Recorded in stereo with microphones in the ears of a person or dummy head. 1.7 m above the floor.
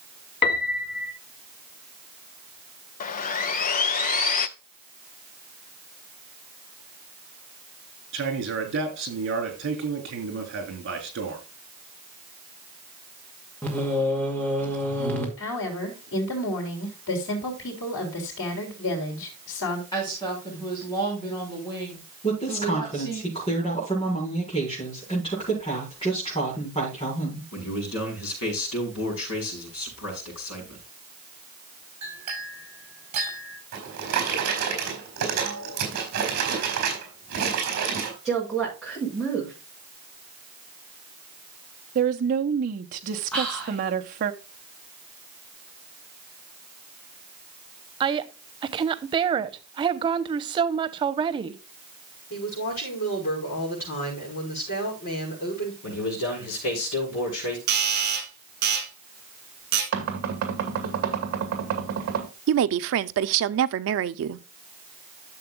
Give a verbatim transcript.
Chinese are adepts in the art of taking the kingdom of heaven by storm. However, in the morning, the simple people of the scattered village saw as Falcon, who has long been on the wing. With this confidence, he cleared out from among the acacias and took the path just trodden by Calhoun. When he was done, his face still bore traces of suppressed excitement. Still, Gluck couldn't move. There is no need to discuss the matter for... I... I cannot bear it. I have gone through so much already. He was watching Milburg all the time, and when the stout man opened... When he was done, his face still bore traces... You may be friends, but he shall never marry you.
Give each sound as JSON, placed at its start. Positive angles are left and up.
{"t": 0.4, "sound": "a piano", "side_deg": 25, "distance_m": 1.8}
{"t": 3.0, "sound": "sawing", "side_deg": 40, "distance_m": 0.5}
{"t": 8.1, "sound": "a man speaking", "side_deg": -60, "distance_m": 3.5}
{"t": 13.6, "sound": "singing", "side_deg": 5, "distance_m": 2.0}
{"t": 15.4, "sound": "a woman speaking", "side_deg": 70, "distance_m": 3.5}
{"t": 19.9, "sound": "a woman speaking", "side_deg": 20, "distance_m": 5.5}
{"t": 22.2, "sound": "a woman speaking", "side_deg": 30, "distance_m": 5.0}
{"t": 27.5, "sound": "a man speaking", "side_deg": 70, "distance_m": 6.0}
{"t": 32.0, "sound": "a clink", "side_deg": -45, "distance_m": 6.0}
{"t": 33.7, "sound": "a drawer", "side_deg": -50, "distance_m": 4.0}
{"t": 38.2, "sound": "a woman speaking", "side_deg": 0, "distance_m": 6.5}
{"t": 42.0, "sound": "a woman speaking", "side_deg": -35, "distance_m": 0.8}
{"t": 43.3, "sound": "whispering", "side_deg": 5, "distance_m": 4.0}
{"t": 48.0, "sound": "a woman speaking", "side_deg": -25, "distance_m": 0.9}
{"t": 52.3, "sound": "a woman speaking", "side_deg": 50, "distance_m": 5.5}
{"t": 55.8, "sound": "a man speaking", "side_deg": 75, "distance_m": 5.0}
{"t": 57.7, "sound": "a doorbell", "side_deg": -60, "distance_m": 4.0}
{"t": 59.9, "sound": "knocking", "side_deg": -55, "distance_m": 2.0}
{"t": 62.5, "sound": "a woman speaking", "side_deg": -70, "distance_m": 0.7}